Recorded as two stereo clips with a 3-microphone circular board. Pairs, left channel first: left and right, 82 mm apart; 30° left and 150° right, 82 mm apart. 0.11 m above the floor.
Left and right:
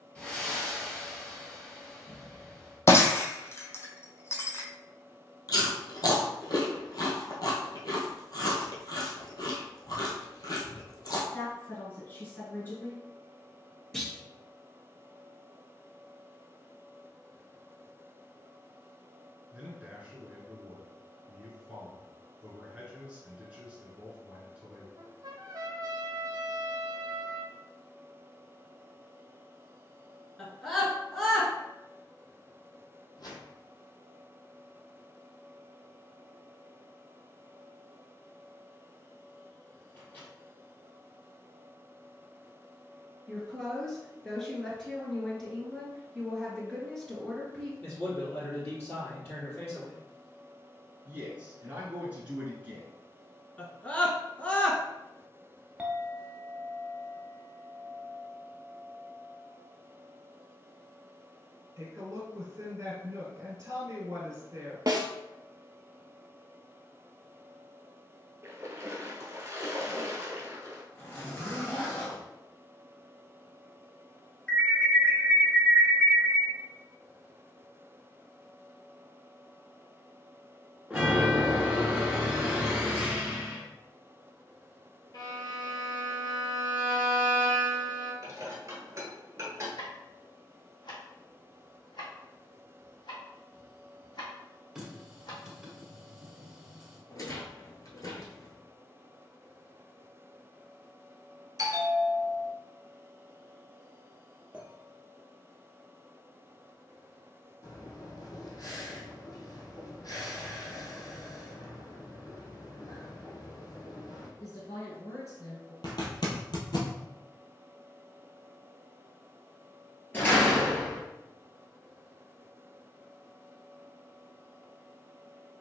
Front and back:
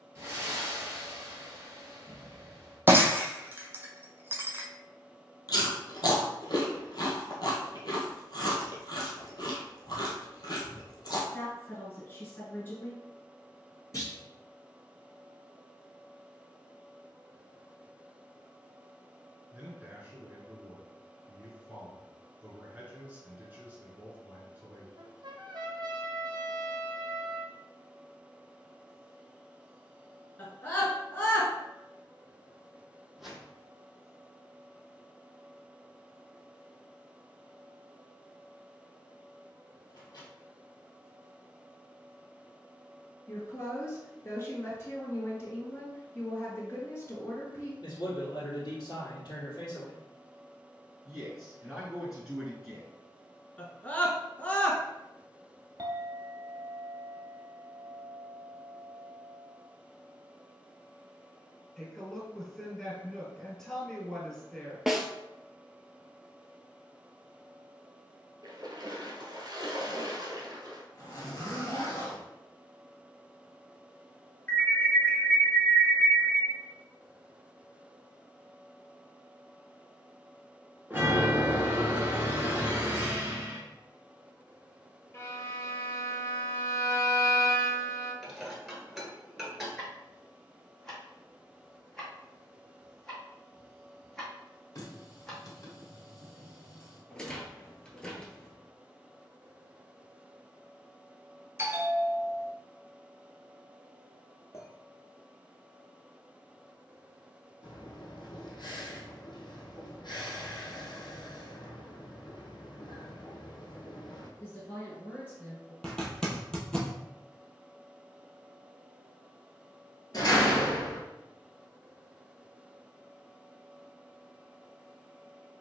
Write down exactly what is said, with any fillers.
That settles it, she said rigidly. Then it dashed away into the wood. The youth followed. Over hedges and ditches they both went till they Your clothes, those you left here when you went to England, you will have the goodness to order Pete. Miss Woodville uttered a deep sigh and turned her face away. Yes, and I'm going to do it again. Ah! Ah! Ah! Take a look within that nook and tell me what is there. His defiant words, therefore.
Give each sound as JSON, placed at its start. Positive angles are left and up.
{"t": 0.1, "sound": "breathing", "azimuth_deg": 160, "distance_m": 1.5}
{"t": 2.9, "sound": "breaking glass", "azimuth_deg": 145, "distance_m": 0.7}
{"t": 5.5, "sound": "chewing", "azimuth_deg": 60, "distance_m": 1.2}
{"t": 11.3, "sound": "a woman speaking", "azimuth_deg": 60, "distance_m": 1.5}
{"t": 13.9, "sound": "a clunk", "azimuth_deg": 10, "distance_m": 1.5}
{"t": 19.5, "sound": "a man speaking", "azimuth_deg": -135, "distance_m": 1.5}
{"t": 25.0, "sound": "a trumpet", "azimuth_deg": -125, "distance_m": 0.9}
{"t": 30.4, "sound": "a scream", "azimuth_deg": 15, "distance_m": 1.2}
{"t": 33.2, "sound": "a whoosh", "azimuth_deg": 125, "distance_m": 1.1}
{"t": 39.9, "sound": "a microwave", "azimuth_deg": 35, "distance_m": 2.0}
{"t": 43.3, "sound": "a woman speaking", "azimuth_deg": 10, "distance_m": 1.7}
{"t": 47.8, "sound": "a man speaking", "azimuth_deg": 35, "distance_m": 2.0}
{"t": 51.0, "sound": "a man speaking", "azimuth_deg": -80, "distance_m": 1.1}
{"t": 53.6, "sound": "a scream", "azimuth_deg": 60, "distance_m": 1.1}
{"t": 55.8, "sound": "a clink", "azimuth_deg": -160, "distance_m": 0.9}
{"t": 61.8, "sound": "a woman speaking", "azimuth_deg": -50, "distance_m": 2.0}
{"t": 64.9, "sound": "a snare drum", "azimuth_deg": -65, "distance_m": 0.6}
{"t": 68.4, "sound": "a splash", "azimuth_deg": -140, "distance_m": 1.1}
{"t": 71.0, "sound": "a zipper", "azimuth_deg": 35, "distance_m": 1.9}
{"t": 74.5, "sound": "an alarm", "azimuth_deg": 30, "distance_m": 1.3}
{"t": 80.9, "sound": "a chime", "azimuth_deg": -150, "distance_m": 1.6}
{"t": 85.1, "sound": "a violin", "azimuth_deg": 80, "distance_m": 1.3}
{"t": 88.2, "sound": "dishes clattering", "azimuth_deg": -60, "distance_m": 1.4}
{"t": 89.8, "sound": "ticking", "azimuth_deg": 115, "distance_m": 1.8}
{"t": 94.8, "sound": "a running tap", "azimuth_deg": -10, "distance_m": 1.8}
{"t": 97.1, "sound": "a rattle", "azimuth_deg": 105, "distance_m": 1.1}
{"t": 101.6, "sound": "a bell", "azimuth_deg": -105, "distance_m": 0.7}
{"t": 104.5, "sound": "a clink", "azimuth_deg": -15, "distance_m": 1.4}
{"t": 107.6, "sound": "breathing", "azimuth_deg": 50, "distance_m": 1.2}
{"t": 114.4, "sound": "a woman speaking", "azimuth_deg": 75, "distance_m": 1.5}
{"t": 115.8, "sound": "a zipper", "azimuth_deg": 110, "distance_m": 1.2}
{"t": 120.1, "sound": "a door slam", "azimuth_deg": 35, "distance_m": 1.8}